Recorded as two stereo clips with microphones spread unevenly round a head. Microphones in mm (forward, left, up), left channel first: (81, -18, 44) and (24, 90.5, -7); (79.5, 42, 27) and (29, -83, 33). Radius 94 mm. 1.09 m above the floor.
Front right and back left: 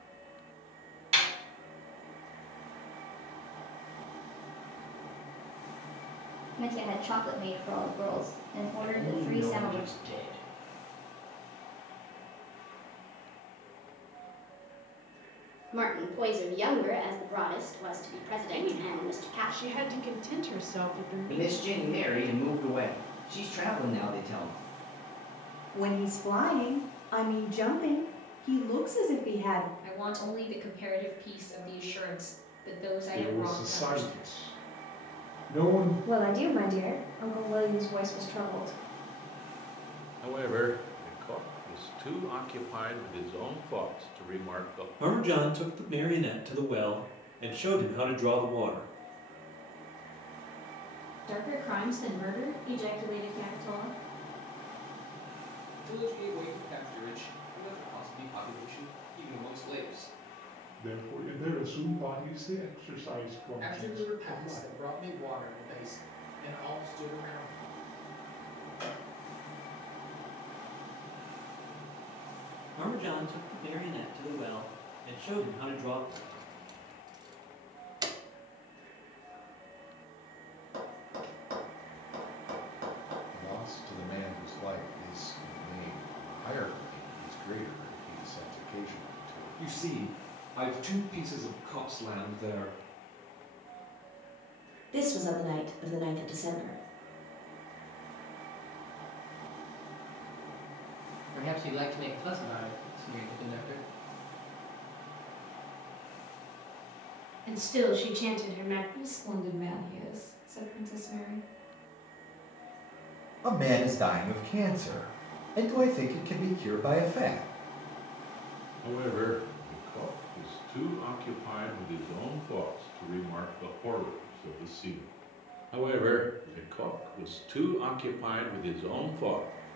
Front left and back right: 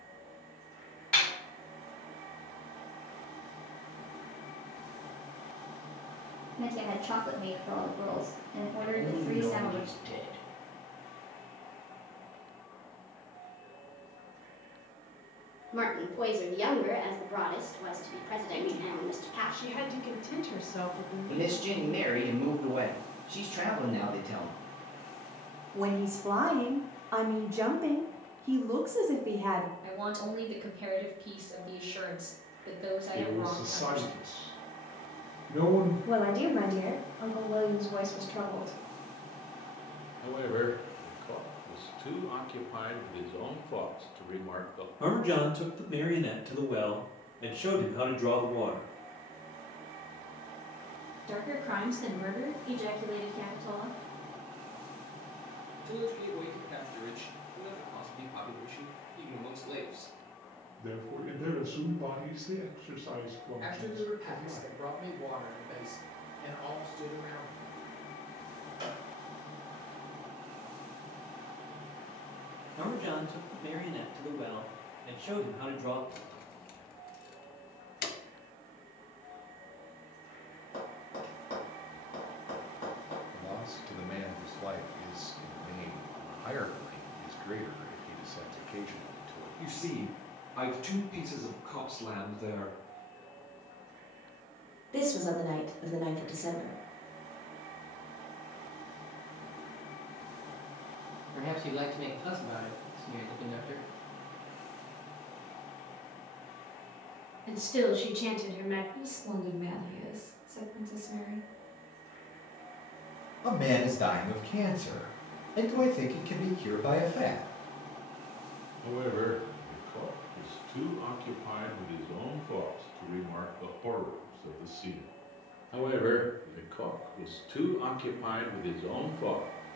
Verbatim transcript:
Mattia had chocolate made for all the girls and ordered a free no, sandwich. He's dead. Martin Poyser Younger, as the broadest, was to be president, Anyhow, and Mister Cash. She had to content herself with the meat. Miss Jane married and moved away. She's traveling now, they tell me. When he's flying, I mean jumping, he looks as if he had... I want only the comparative peace of the assurance that those I have wronged understand. No one... Well, I do, my dear. Uncle William's voice was troubled. However, the cook was too occupied with his own thoughts to remark the... Farmer John took the marionette to the well and showed him how to draw the water. Darker crimes than murder? Ejaculated Capitola. Tillage gave way to pasturage, and left a costly population, even among slaves. Therefore, in their assumed bodies, they exercised functions. After the repast, they brought me water in a basin. Then all stood around me. Farmer John took the marionette to the well and showed him how to draw... The loss to the man whose life is in name on a higher plane is greater if he descends occasionally to it. You see, I've two pieces of copse land there. This was on the night of the ninth of December. Perhaps you'd like to make a fuss about it, sneered the conductor. And still she chanted her mad... What a splendid man he is, said Princess Mary. A man is dying of cancer, and do I think it can be cured by a fad? However, the cook was too occupied with his own thoughts to remark the horrors of the scene. However, the cook was too occupied with his own thoughts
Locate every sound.
1.1 s a snare drum: 150° left, 1.2 m
6.6 s a woman speaking: 175° left, 0.7 m
8.8 s a man speaking: 150° left, 1.7 m
15.7 s a woman speaking: 135° left, 1.0 m
18.5 s a woman speaking: 105° left, 0.5 m
21.3 s a man speaking: 110° right, 0.7 m
25.7 s a woman speaking: 40° right, 0.5 m
29.8 s a woman speaking: 90° right, 0.9 m
33.1 s a man speaking: 155° right, 0.8 m
36.0 s a woman speaking: 140° left, 1.6 m
40.2 s a man speaking: 75° left, 0.5 m
45.0 s a man speaking: 135° left, 0.9 m
51.3 s a woman speaking: 170° right, 0.8 m
55.9 s a man speaking: 165° left, 2.0 m
60.8 s a man speaking: straight behind, 0.7 m
63.6 s a man speaking: 135° left, 1.7 m
68.8 s a gunshot: 85° right, 1.0 m
72.8 s a man speaking: 175° left, 1.8 m
76.1 s keys jangling: 60° left, 0.5 m
80.7 s tapping: 125° left, 1.1 m
83.3 s a man speaking: 15° right, 0.8 m
89.6 s a man speaking: 140° left, 1.0 m
94.9 s a woman speaking: 145° left, 1.6 m
101.3 s a man speaking: 125° left, 1.6 m
107.5 s a woman speaking: 125° left, 1.2 m
108.9 s a woman speaking: 170° right, 1.3 m
113.4 s a man speaking: 70° left, 0.6 m
118.8 s a man speaking: 90° right, 1.1 m
125.7 s a man speaking: 125° left, 0.5 m